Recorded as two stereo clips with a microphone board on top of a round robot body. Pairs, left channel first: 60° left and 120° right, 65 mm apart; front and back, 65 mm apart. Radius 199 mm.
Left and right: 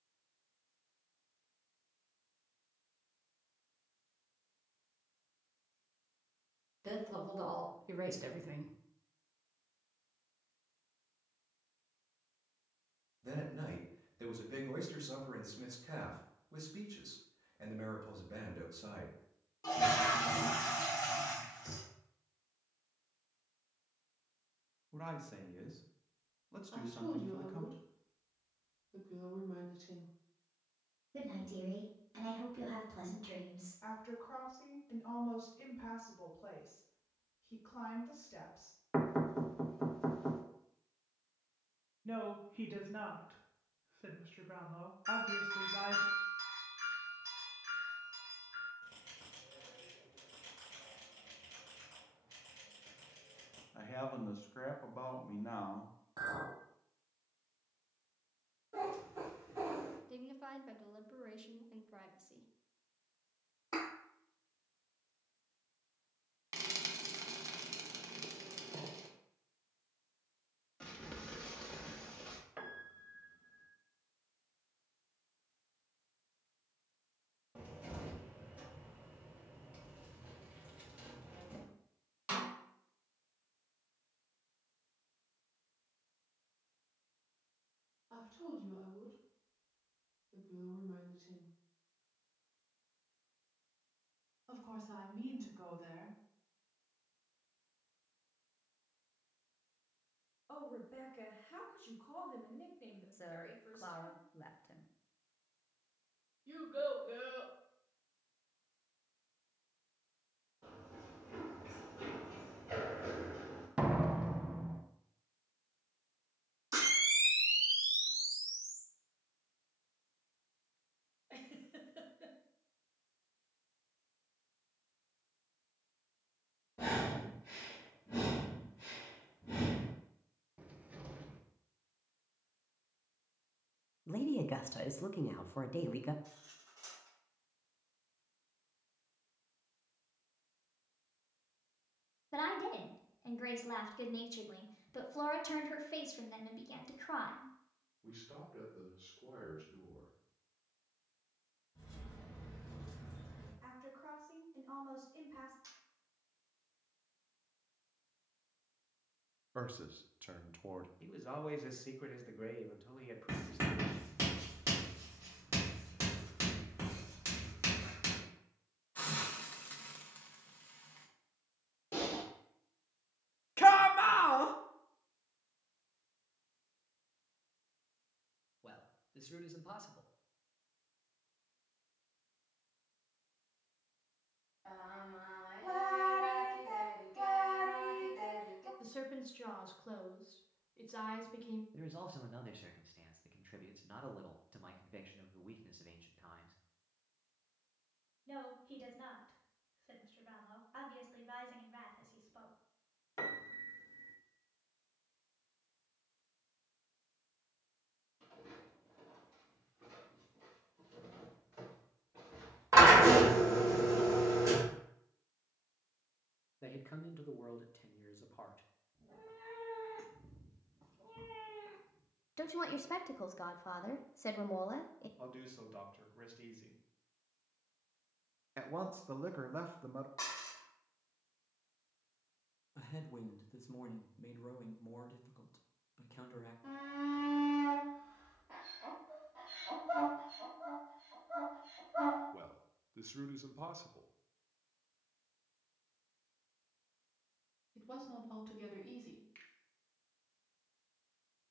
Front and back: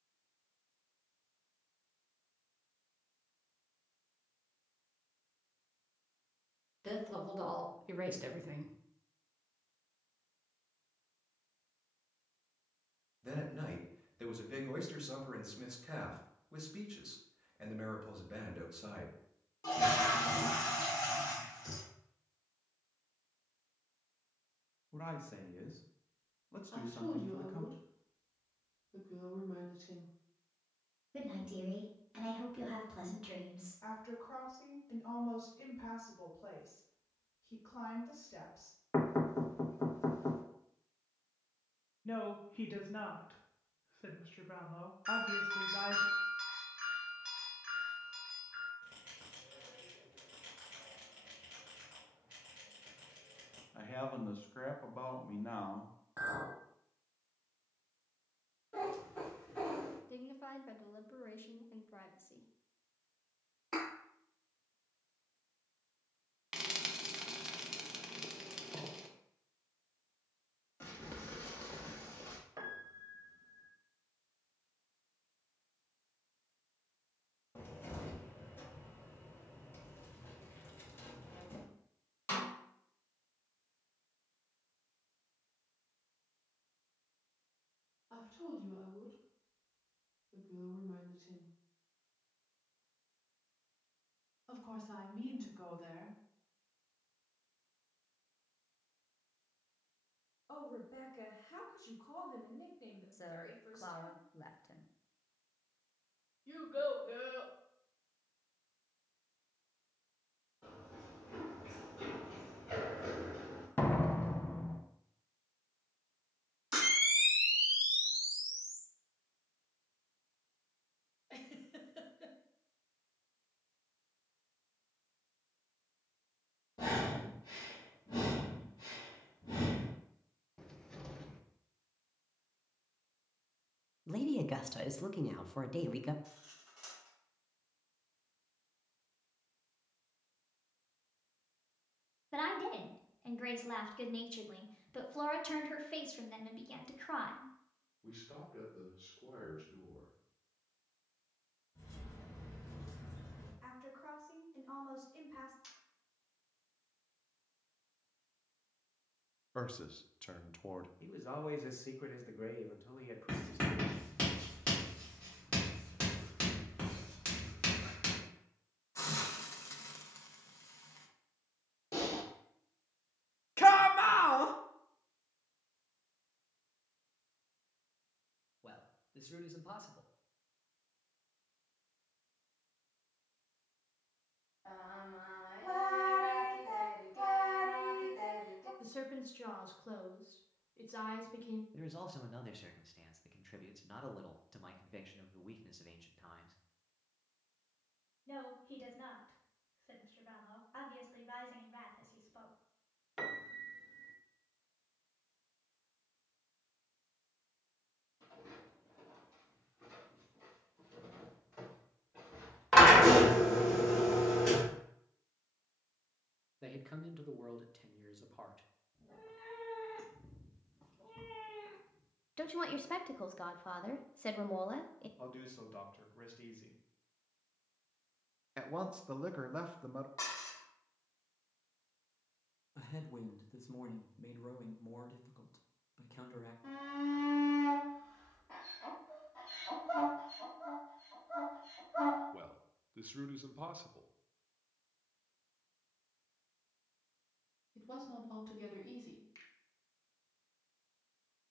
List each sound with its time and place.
6.8 s a woman speaking: 85° right, 1.7 m; by 8.8 s 175° left, 0.7 m
13.2 s a man speaking: 100° right, 1.2 m
19.6 s a toilet flushing: 30° left, 0.9 m
24.9 s a man speaking: 35° right, 1.0 m
26.7 s a woman speaking: 60° right, 1.9 m
31.1 s a woman speaking: 105° right, 1.9 m
33.8 s a woman speaking: 30° left, 1.5 m
38.9 s knocking: 20° right, 0.9 m
42.0 s a woman speaking: 65° right, 0.7 m
45.0 s a doorbell: 105° right, 2 m
48.8 s a bell: 115° right, 0.6 m
53.7 s a man speaking: 45° left, 0.8 m
56.2 s a clink: 115° right, 1.1 m
58.7 s a cat meowing: 75° right, 0.9 m
60.1 s a woman speaking: 45° right, 0.7 m
63.7 s a thud: 85° left, 0.7 m
66.5 s frying: 100° right, 0.8 m
70.8 s crumpling: 5° right, 1.2 m
72.6 s a piano: 175° left, 0.7 m
77.5 s a cupboard door: 55° right, 0.9 m
82.3 s a snare drum: 55° right, 2 m
88.1 s a woman speaking: 70° right, 2 m
94.5 s a woman speaking: 75° right, 1.6 m
100.5 s a woman speaking: 5° left, 1.2 m
103.1 s a woman speaking: 15° left, 0.7 m
106.5 s a child speaking: 60° right, 1.5 m
110.6 s running footsteps: 75° right, 1.8 m; by 113.7 s straight ahead, 0.6 m
113.8 s a door slam: 50° right, 0.7 m
116.7 s a camera shutter: 95° right, 2 m
121.3 s a giggle: 80° right, 1.0 m
126.8 s breathing: 10° left, 0.9 m
130.6 s a cupboard door: 75° right, 0.7 m
134.1 s a woman speaking: 80° left, 0.6 m
136.2 s cutlery clinking: 95° right, 2 m
142.3 s a woman speaking: 70° left, 0.7 m
148.0 s a man speaking: 80° right, 1.5 m
151.8 s keys jangling: 35° left, 1.0 m
153.6 s a woman speaking: 90° right, 1.6 m
155.6 s a camera shutter: 100° right, 1.0 m
159.6 s a man speaking: 70° right, 0.5 m
161.0 s a man speaking: 15° right, 0.9 m
163.3 s writing: 70° right, 1.9 m
168.9 s a hiss: 5° left, 0.8 m
171.9 s typing on a keyboard: 20° left, 1.3 m
173.6 s a shout: 25° left, 0.6 m
178.6 s a man speaking: 5° left, 0.9 m
184.7 s singing: 30° right, 1.8 m
188.8 s a woman speaking: 5° left, 0.9 m
191.7 s a man speaking: 85° right, 0.6 m
198.3 s a woman speaking: 55° right, 2 m
203.2 s a piano: 95° left, 0.7 m
208.2 s footsteps: 25° right, 1.1 m; by 212.6 s 80° right, 4 m
212.7 s a drill: 85° right, 1.7 m
216.6 s a man speaking: 95° left, 0.7 m
218.9 s a cat meowing: 80° right, 0.6 m
222.4 s a woman speaking: 60° left, 0.6 m
225.2 s a man speaking: 55° right, 1.0 m
228.6 s a man speaking: 120° right, 0.5 m
230.2 s dishes clattering: 30° left, 0.9 m
232.8 s a man speaking: 30° left, 0.7 m
236.6 s a shout: 60° right, 1.4 m
242.3 s a man speaking: 125° right, 0.6 m
247.8 s a woman speaking: 20° right, 1.4 m
249.3 s a finger snap: straight ahead, 1.0 m